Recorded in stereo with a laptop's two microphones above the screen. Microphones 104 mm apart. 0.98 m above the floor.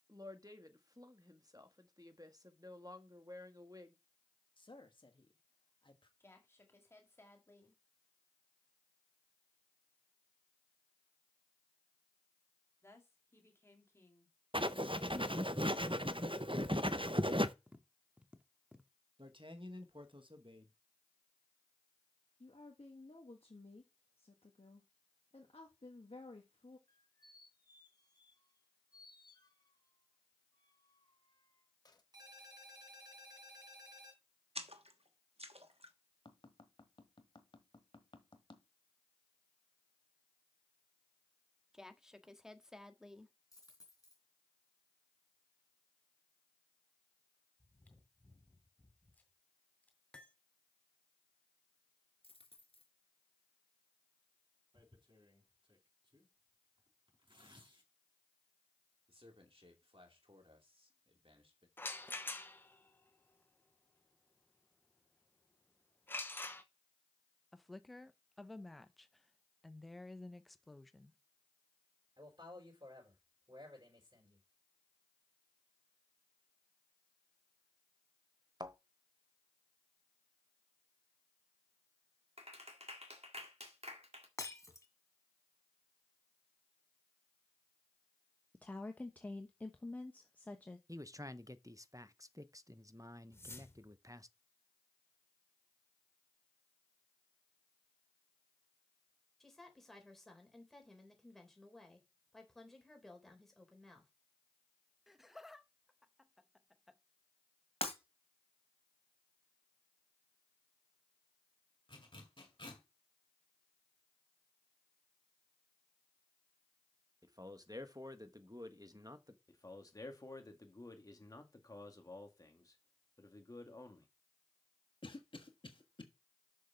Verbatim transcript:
Lord David flung himself into the abyss of no longer wearing a wig. "Sir," said he, I... P- Jack shook his head sadly. Thus he became king. D'Artagnan and Porthos obeyed. "You are being noble to me," said the girl, "and I've been very fool." Jack shook his head sadly. Puppeteering, take two. The serpent shape flashed toward us. It vanished. But a flicker of a match, and there is an explosion. "I will follow you forever, wherever they may send you." The tower contained implements such as... He was trying to get these facts fixed in his mind and connected with past... She sat beside her son and fed him in the conventional way, by plunging her bill down his open mouth. It follows therefore that the good is not the it follows therefore that the good is not the cause of all things, but of the good only.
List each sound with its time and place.
0.1 s a woman speaking: 35° right (ahead or behind), 1.5 m
4.6 s a man speaking: 50° left (ahead or behind), 2.0 m
6.2 s a woman speaking: 25° left (ahead or behind), 1.9 m
12.8 s a woman speaking: 25° left (ahead or behind), 3 m
14.5 s writing: 55° right (ahead or behind), 0.5 m
17.7 s tapping: 10° right (ahead or behind), 0.7 m
19.2 s a man speaking: 55° right (ahead or behind), 1.3 m
22.4 s a woman speaking: 65° left (ahead or behind), 1.5 m
26.9 s a squeak: 40° left (ahead or behind), 0.8 m
32.1 s a ringtone: 40° right (ahead or behind), 4 m
34.5 s a splash: 70° right (ahead or behind), 1.1 m
36.2 s tapping: 50° left (ahead or behind), 1.1 m
41.7 s a woman speaking: 5° right (ahead or behind), 1.4 m
43.5 s a dropped coin: 35° left (ahead or behind), 3 m
47.6 s chewing: 15° left (ahead or behind), 1.9 m
50.1 s cutlery clinking: 10° left (ahead or behind), 1.3 m
52.2 s a dropped coin: 65° left (ahead or behind), 2.5 m
54.7 s tearing paper: 50° right (ahead or behind), 4 m
59.1 s a man speaking: 60° right (ahead or behind), 2.5 m
61.8 s a rattle: 20° left (ahead or behind), 0.9 m
67.5 s a woman speaking: centre (ahead or behind), 0.9 m
72.2 s a man speaking: 40° right (ahead or behind), 5 m
78.6 s a thud: 40° right (ahead or behind), 1.0 m
82.4 s a clap: 85° right, 1.9 m
84.4 s breaking glass: 30° left (ahead or behind), 1.2 m
88.5 s a woman speaking: 15° left (ahead or behind), 1.0 m
90.9 s a man speaking: 30° right (ahead or behind), 0.6 m
93.3 s a whoosh: 25° left (ahead or behind), 0.9 m
99.4 s a woman speaking: 5° left (ahead or behind), 4 m
105.1 s laughter: 5° right (ahead or behind), 0.7 m
107.8 s breaking glass: 75° left (ahead or behind), 2 m
111.9 s a zipper: 50° left (ahead or behind), 2 m
117.2 s a man speaking: 35° right (ahead or behind), 1.3 m
119.5 s a man speaking: 35° left (ahead or behind), 2 m
125.0 s a cough: 50° left (ahead or behind), 1.3 m